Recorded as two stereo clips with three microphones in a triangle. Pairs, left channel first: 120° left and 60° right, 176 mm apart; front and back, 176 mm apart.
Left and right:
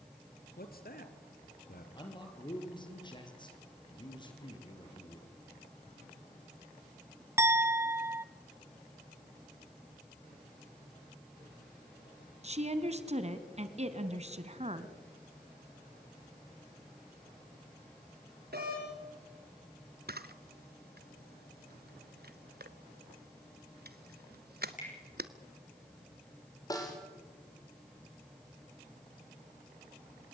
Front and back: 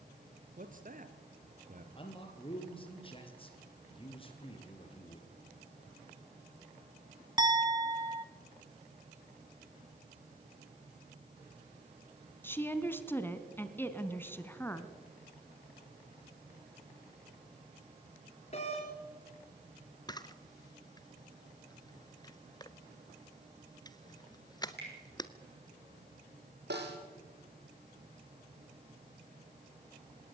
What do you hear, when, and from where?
0.6 s a man speaking: 145° left, 2.5 m
1.9 s a man speaking: 60° left, 4.5 m
7.4 s a clink: 130° right, 0.8 m
12.4 s a woman speaking: 70° right, 1.6 m
18.5 s a doorbell: 45° right, 5 m
20.1 s a camera shutter: 65° right, 1.0 m
24.6 s dripping: 160° left, 9.5 m
26.7 s a snare drum: 170° right, 4.5 m